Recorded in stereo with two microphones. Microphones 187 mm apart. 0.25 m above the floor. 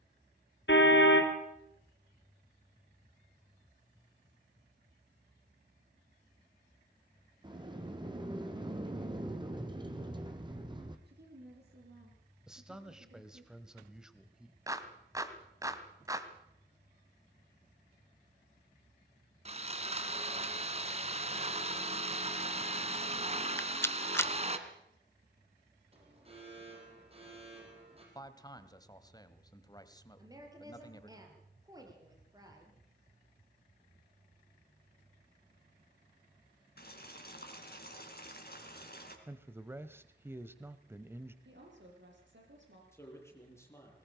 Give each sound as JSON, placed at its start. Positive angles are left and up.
{"t": 0.7, "sound": "a car horn", "side_deg": 80, "distance_m": 2.0}
{"t": 7.4, "sound": "a sliding door", "side_deg": -25, "distance_m": 2.0}
{"t": 11.1, "sound": "a woman speaking", "side_deg": -60, "distance_m": 3.0}
{"t": 12.5, "sound": "a man speaking", "side_deg": -5, "distance_m": 1.2}
{"t": 14.7, "sound": "a clap", "side_deg": -15, "distance_m": 1.6}
{"t": 19.4, "sound": "sawing", "side_deg": -35, "distance_m": 1.8}
{"t": 23.6, "sound": "a rattle", "side_deg": 15, "distance_m": 0.8}
{"t": 25.9, "sound": "an alarm", "side_deg": -30, "distance_m": 6.5}
{"t": 28.1, "sound": "a man speaking", "side_deg": 20, "distance_m": 1.7}
{"t": 30.2, "sound": "a woman speaking", "side_deg": -20, "distance_m": 5.5}
{"t": 36.8, "sound": "boiling", "side_deg": 55, "distance_m": 3.0}
{"t": 39.3, "sound": "a man speaking", "side_deg": -10, "distance_m": 0.9}
{"t": 41.5, "sound": "a woman speaking", "side_deg": -80, "distance_m": 8.0}
{"t": 42.9, "sound": "a man speaking", "side_deg": 15, "distance_m": 6.5}